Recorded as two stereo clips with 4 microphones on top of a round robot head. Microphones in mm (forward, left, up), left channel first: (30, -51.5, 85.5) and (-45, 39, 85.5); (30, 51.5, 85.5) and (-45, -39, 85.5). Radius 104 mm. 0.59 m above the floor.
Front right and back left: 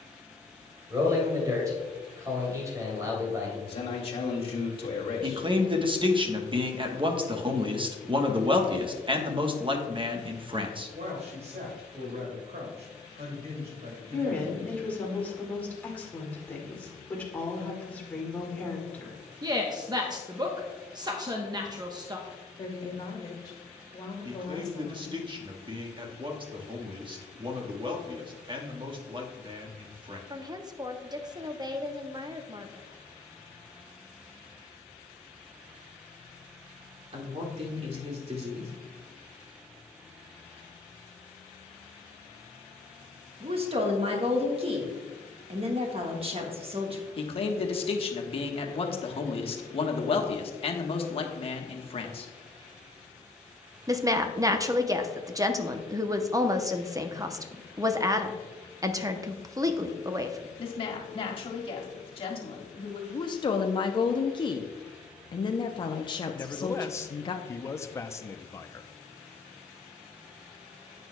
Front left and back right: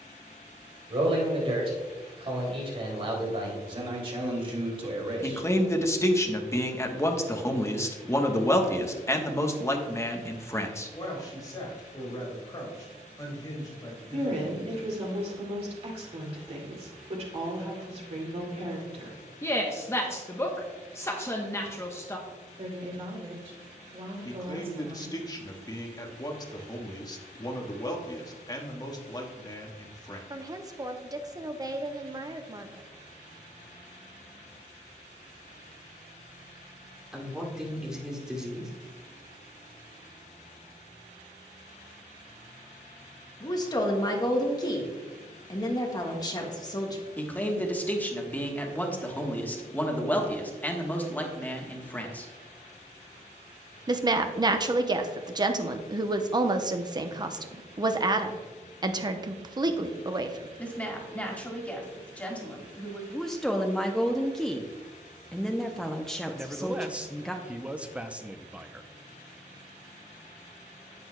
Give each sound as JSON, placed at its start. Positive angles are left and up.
{"t": 0.9, "sound": "a man speaking", "azimuth_deg": -170, "distance_m": 4.0}
{"t": 3.7, "sound": "a man speaking", "azimuth_deg": -85, "distance_m": 2.0}
{"t": 5.2, "sound": "a man speaking", "azimuth_deg": 110, "distance_m": 1.2}
{"t": 10.9, "sound": "a man speaking", "azimuth_deg": 105, "distance_m": 4.0}
{"t": 14.1, "sound": "a woman speaking", "azimuth_deg": -125, "distance_m": 2.0}
{"t": 19.4, "sound": "a woman speaking", "azimuth_deg": 105, "distance_m": 1.0}
{"t": 22.6, "sound": "a woman speaking", "azimuth_deg": -100, "distance_m": 3.0}
{"t": 24.2, "sound": "a man speaking", "azimuth_deg": 100, "distance_m": 1.6}
{"t": 30.3, "sound": "a woman speaking", "azimuth_deg": 175, "distance_m": 1.0}
{"t": 37.1, "sound": "a man speaking", "azimuth_deg": 145, "distance_m": 2.0}
{"t": 43.4, "sound": "a woman speaking", "azimuth_deg": 100, "distance_m": 1.6}
{"t": 47.2, "sound": "a man speaking", "azimuth_deg": -25, "distance_m": 1.3}
{"t": 53.9, "sound": "a woman speaking", "azimuth_deg": -175, "distance_m": 0.8}
{"t": 60.6, "sound": "a woman speaking", "azimuth_deg": -25, "distance_m": 1.8}
{"t": 63.1, "sound": "a woman speaking", "azimuth_deg": -35, "distance_m": 0.7}
{"t": 66.3, "sound": "a man speaking", "azimuth_deg": -65, "distance_m": 0.7}